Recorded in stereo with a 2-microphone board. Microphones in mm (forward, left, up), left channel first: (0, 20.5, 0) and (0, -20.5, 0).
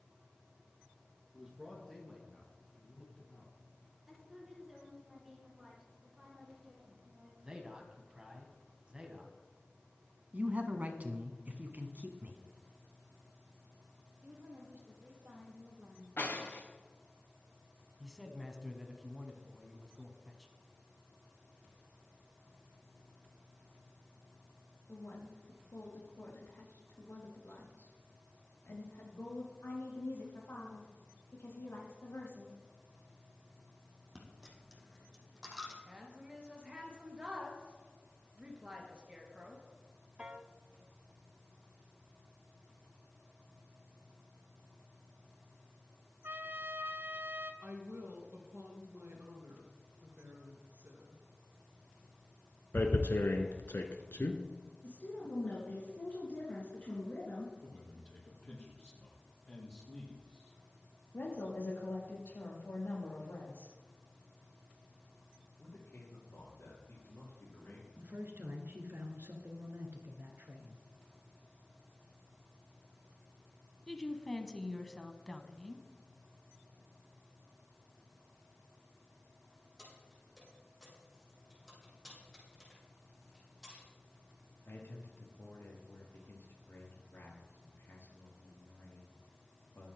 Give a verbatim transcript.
It was broad daylight now. You looked around. I suppose it is owing to my being obliged to defy my judgment. Zadok, he cried. Zadok. You have a right to me if you can keep me. You remember the three signs in the land. He said, Master, that if you wanted the boy, you must go and fetch him. The one who told the cord attached to one of the lines, and it had gold. I made the music for Father, because he likes the verses. Handsome is as handsome does, replied the Scarecrow. I will, upon my honor, the Baron said. Puppeteering, take two. You will note the essential difference between rhythm. The women take a pinch of snuff and sneeze. Rental is a collective term for a number of rents. When it came to thought that he must be the rain. The first time she found something romantic in that train. Did you fancy yourself dying? I attempted to board it where it begins to break and crack, and casual in the rain, but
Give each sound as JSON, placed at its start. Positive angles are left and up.
{"t": 1.3, "sound": "a man speaking", "side_deg": 5, "distance_m": 3.0}
{"t": 4.1, "sound": "a woman speaking", "side_deg": -5, "distance_m": 6.5}
{"t": 7.4, "sound": "a man speaking", "side_deg": -25, "distance_m": 1.8}
{"t": 10.3, "sound": "a man speaking", "side_deg": -45, "distance_m": 1.4}
{"t": 14.2, "sound": "a woman speaking", "side_deg": -50, "distance_m": 5.0}
{"t": 16.2, "sound": "breaking glass", "side_deg": 45, "distance_m": 4.5}
{"t": 18.0, "sound": "a man speaking", "side_deg": -10, "distance_m": 1.6}
{"t": 24.9, "sound": "a woman speaking", "side_deg": 65, "distance_m": 4.0}
{"t": 29.6, "sound": "a woman speaking", "side_deg": 80, "distance_m": 6.0}
{"t": 34.1, "sound": "a dropped coin", "side_deg": -10, "distance_m": 3.0}
{"t": 35.9, "sound": "a woman speaking", "side_deg": -25, "distance_m": 3.5}
{"t": 40.2, "sound": "a piano", "side_deg": -40, "distance_m": 0.7}
{"t": 46.2, "sound": "a trumpet", "side_deg": -65, "distance_m": 0.9}
{"t": 47.6, "sound": "a woman speaking", "side_deg": -65, "distance_m": 3.5}
{"t": 52.7, "sound": "tearing paper", "side_deg": 65, "distance_m": 1.5}
{"t": 54.8, "sound": "a woman speaking", "side_deg": 40, "distance_m": 3.0}
{"t": 57.6, "sound": "a man speaking", "side_deg": 30, "distance_m": 5.5}
{"t": 61.1, "sound": "a woman speaking", "side_deg": 60, "distance_m": 6.0}
{"t": 65.6, "sound": "a man speaking", "side_deg": 70, "distance_m": 5.5}
{"t": 68.0, "sound": "a man speaking", "side_deg": -65, "distance_m": 2.0}
{"t": 73.9, "sound": "a woman speaking", "side_deg": 15, "distance_m": 1.2}
{"t": 79.8, "sound": "keys jangling", "side_deg": -5, "distance_m": 6.5}
{"t": 84.7, "sound": "a man speaking", "side_deg": 65, "distance_m": 4.5}